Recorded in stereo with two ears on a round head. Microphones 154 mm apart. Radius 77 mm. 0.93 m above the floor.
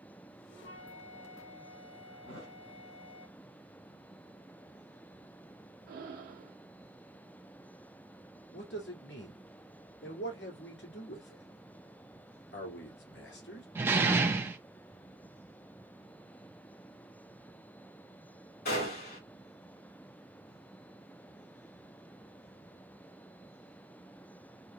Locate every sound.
0.5 s a flute: 80° left, 2 m
2.3 s a thud: 80° left, 3 m
5.9 s breathing: 60° right (ahead or behind), 1.0 m
8.5 s a man speaking: 70° left (ahead or behind), 2.5 m
13.8 s a door slam: 15° right (ahead or behind), 0.9 m
18.6 s a gunshot: 60° left (ahead or behind), 3 m